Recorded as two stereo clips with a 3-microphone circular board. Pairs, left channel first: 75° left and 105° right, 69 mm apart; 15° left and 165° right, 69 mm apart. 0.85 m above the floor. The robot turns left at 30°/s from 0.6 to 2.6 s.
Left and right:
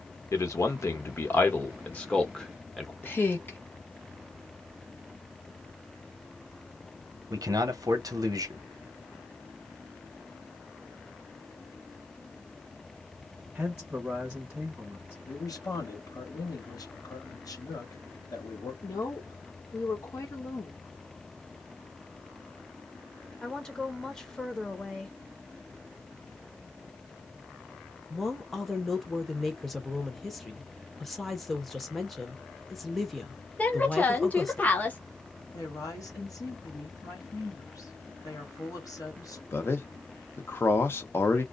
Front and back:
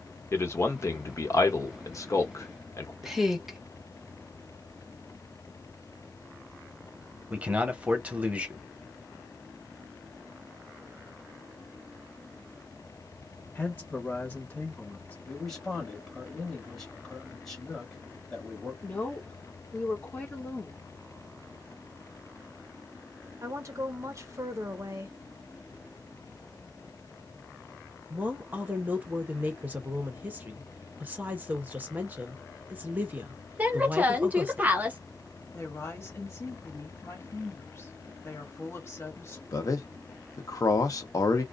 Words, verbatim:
It is one thing to be idle and skulk and pig. We cannot afford to lose you. Hence Verizon entanglements. We responded, partly in English, partly in Chinook, that we were... No, we were quite alone. I want to go much further away. Among other noteworthy makers of Roman history, besides those just mentioned, is Livia. Then the return to the palace. They rise and sing beneath my fingers. They are full of sudden... Above it, the cross already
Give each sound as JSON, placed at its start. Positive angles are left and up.
{"t": 0.3, "sound": "a man speaking", "azimuth_deg": 50, "distance_m": 0.9}
{"t": 3.0, "sound": "a woman speaking", "azimuth_deg": 115, "distance_m": 0.9}
{"t": 7.3, "sound": "a man speaking", "azimuth_deg": -100, "distance_m": 0.8}
{"t": 13.6, "sound": "a man speaking", "azimuth_deg": -35, "distance_m": 0.9}
{"t": 15.2, "sound": "a man speaking", "azimuth_deg": 100, "distance_m": 1.3}
{"t": 18.8, "sound": "a woman speaking", "azimuth_deg": 75, "distance_m": 1.4}
{"t": 23.4, "sound": "a woman speaking", "azimuth_deg": 155, "distance_m": 0.7}
{"t": 28.1, "sound": "a woman speaking", "azimuth_deg": 160, "distance_m": 0.8}
{"t": 33.6, "sound": "a woman speaking", "azimuth_deg": 135, "distance_m": 0.7}
{"t": 35.5, "sound": "a woman speaking", "azimuth_deg": 60, "distance_m": 1.5}
{"t": 39.5, "sound": "a man speaking", "azimuth_deg": 25, "distance_m": 0.8}